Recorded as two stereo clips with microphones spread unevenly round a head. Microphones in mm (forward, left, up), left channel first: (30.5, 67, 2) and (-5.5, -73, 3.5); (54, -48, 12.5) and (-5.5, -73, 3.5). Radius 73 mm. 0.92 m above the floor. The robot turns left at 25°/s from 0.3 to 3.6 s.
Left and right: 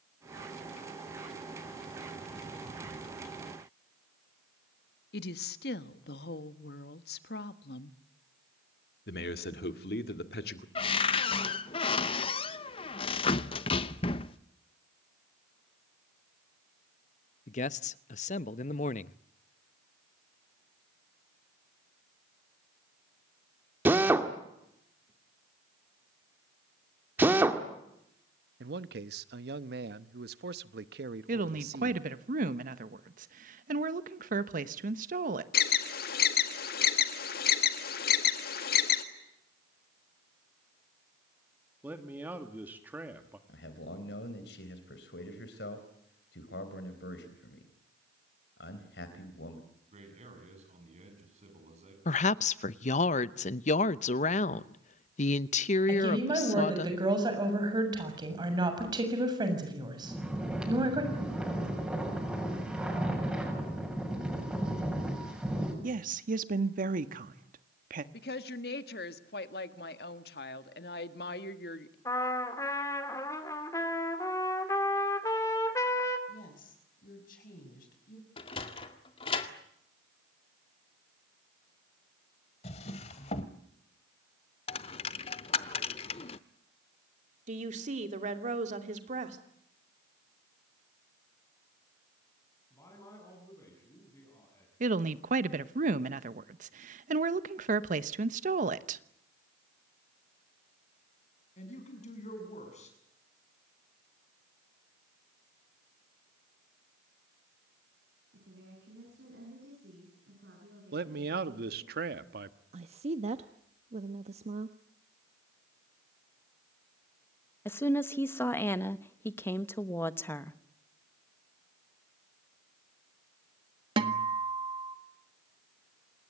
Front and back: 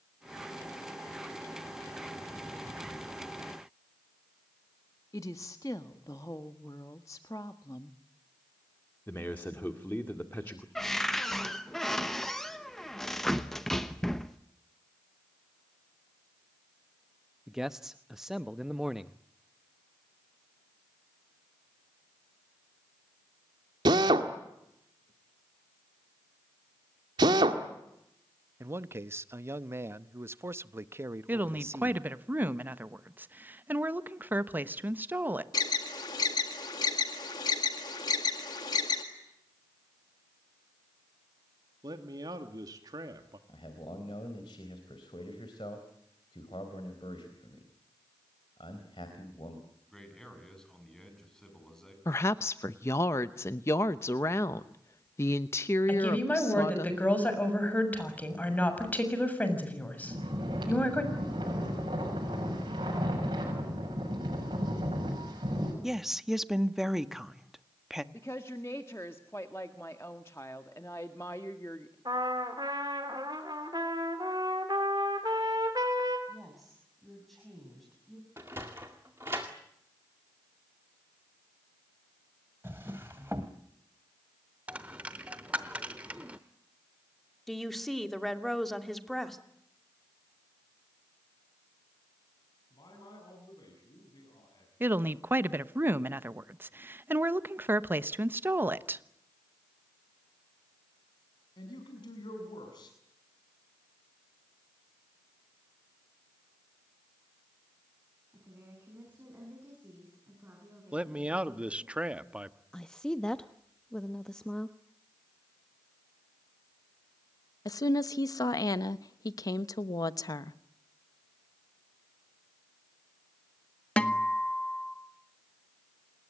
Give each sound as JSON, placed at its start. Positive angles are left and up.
{"t": 5.1, "sound": "a woman speaking", "azimuth_deg": 85, "distance_m": 1.3}
{"t": 9.1, "sound": "a man speaking", "azimuth_deg": 100, "distance_m": 1.9}
{"t": 10.8, "sound": "a cupboard door", "azimuth_deg": 115, "distance_m": 0.8}
{"t": 17.5, "sound": "a man speaking", "azimuth_deg": 120, "distance_m": 0.7}
{"t": 23.9, "sound": "a drill", "azimuth_deg": 180, "distance_m": 1.7}
{"t": 28.6, "sound": "a man speaking", "azimuth_deg": -110, "distance_m": 1.0}
{"t": 31.3, "sound": "a woman speaking", "azimuth_deg": -110, "distance_m": 1.3}
{"t": 35.5, "sound": "an alarm", "azimuth_deg": 70, "distance_m": 1.8}
{"t": 41.8, "sound": "a man speaking", "azimuth_deg": 180, "distance_m": 2.0}
{"t": 43.5, "sound": "a man speaking", "azimuth_deg": 65, "distance_m": 4.0}
{"t": 49.9, "sound": "a man speaking", "azimuth_deg": -60, "distance_m": 8.5}
{"t": 52.0, "sound": "a woman speaking", "azimuth_deg": 75, "distance_m": 0.7}
{"t": 55.9, "sound": "a woman speaking", "azimuth_deg": -40, "distance_m": 7.0}
{"t": 60.0, "sound": "snoring", "azimuth_deg": 170, "distance_m": 6.5}
{"t": 65.8, "sound": "a woman speaking", "azimuth_deg": -75, "distance_m": 1.5}
{"t": 68.1, "sound": "a woman speaking", "azimuth_deg": 95, "distance_m": 1.6}
{"t": 72.0, "sound": "a trumpet", "azimuth_deg": 145, "distance_m": 2.5}
{"t": 76.3, "sound": "a woman speaking", "azimuth_deg": 110, "distance_m": 6.0}
{"t": 78.4, "sound": "a sliding door", "azimuth_deg": 135, "distance_m": 2.0}
{"t": 82.6, "sound": "a drawer", "azimuth_deg": 125, "distance_m": 1.7}
{"t": 84.7, "sound": "a dropped coin", "azimuth_deg": 120, "distance_m": 0.8}
{"t": 87.5, "sound": "a woman speaking", "azimuth_deg": -65, "distance_m": 2.5}
{"t": 92.7, "sound": "a man speaking", "azimuth_deg": 5, "distance_m": 9.0}
{"t": 94.8, "sound": "a woman speaking", "azimuth_deg": -115, "distance_m": 1.1}
{"t": 101.6, "sound": "a woman speaking", "azimuth_deg": 35, "distance_m": 7.0}
{"t": 108.3, "sound": "a woman speaking", "azimuth_deg": -95, "distance_m": 8.5}
{"t": 110.9, "sound": "a man speaking", "azimuth_deg": -85, "distance_m": 1.3}
{"t": 112.7, "sound": "a woman speaking", "azimuth_deg": -60, "distance_m": 0.9}
{"t": 117.7, "sound": "a woman speaking", "azimuth_deg": 5, "distance_m": 1.0}
{"t": 124.0, "sound": "a guitar", "azimuth_deg": -50, "distance_m": 1.8}